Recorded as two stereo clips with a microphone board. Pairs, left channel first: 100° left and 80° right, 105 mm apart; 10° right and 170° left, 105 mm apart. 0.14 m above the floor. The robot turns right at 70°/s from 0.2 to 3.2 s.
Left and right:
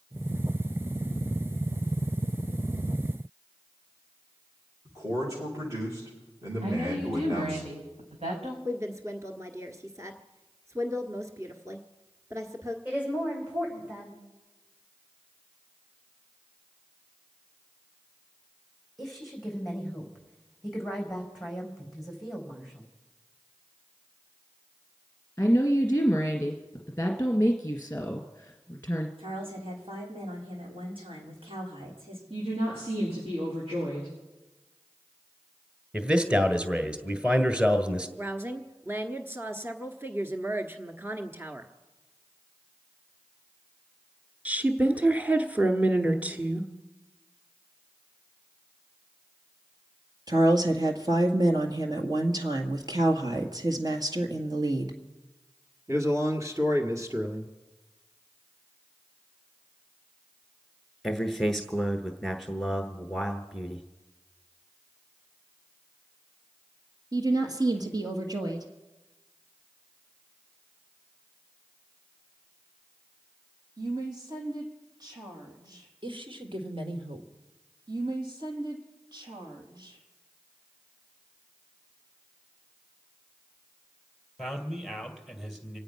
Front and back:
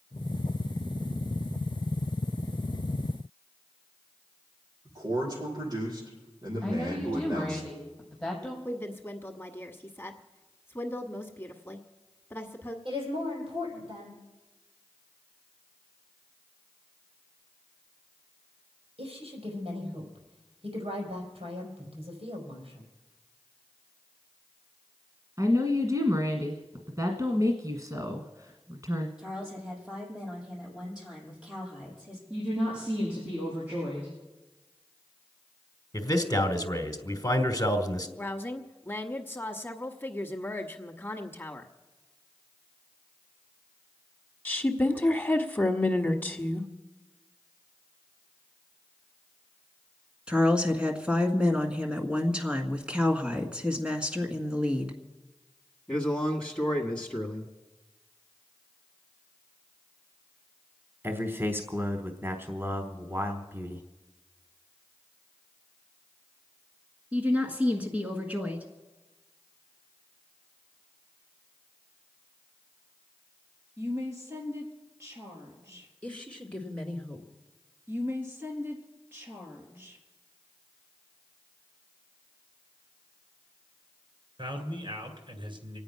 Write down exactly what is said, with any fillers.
Chords were produced, and the I man who do, announced Randy, but that don't... We've been swindled, my dears, he said. Swindled most beautifully. But I suppose... It is more important than... If she should give him any hope, he could ride back triumphant as a field marshal. I know you do, Mirandy, but that don't make you so. Return. Charles had had five men on him at one time with cowhides. His... You do not seem to be overjoyed. If this doubt is raised, we find ourselves in this... Rousing, Lanyard saw several figures emerge from the conning tower. She bent her head for a minute or two. Charles had had five men on him at one time, with cowhides, his master in the lead. It is a long story, Miss Sterling. Every face glowed with natural love and wild beauty. You do not seem to be overjoyed. You may send it charge. If she should give him any hope. You may send it charge. Found me out and has nicked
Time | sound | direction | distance
4.8 | a man speaking | 140° right | 9 m
6.6 | a woman speaking | 95° right | 6 m
8.7 | a woman speaking | 60° right | 1.3 m
12.8 | a woman speaking | 160° right | 7 m
19.0 | a woman speaking | 170° right | 5 m
25.4 | a woman speaking | 150° left | 1.6 m
29.2 | a woman speaking | 110° right | 6.5 m
32.3 | a woman speaking | 115° right | 7 m
35.9 | a man speaking | 5° right | 1.3 m
38.2 | a woman speaking | 50° right | 1.1 m
44.5 | a woman speaking | 35° right | 1.2 m
50.3 | a woman speaking | 115° right | 1.9 m
55.9 | a man speaking | 80° right | 1.6 m
61.0 | a man speaking | 175° right | 1.1 m
67.1 | a woman speaking | 115° right | 1.7 m
73.8 | a woman speaking | 125° right | 4.5 m
76.0 | a woman speaking | 90° right | 2.5 m
77.9 | a woman speaking | 125° right | 4 m
84.4 | a man speaking | 170° right | 3 m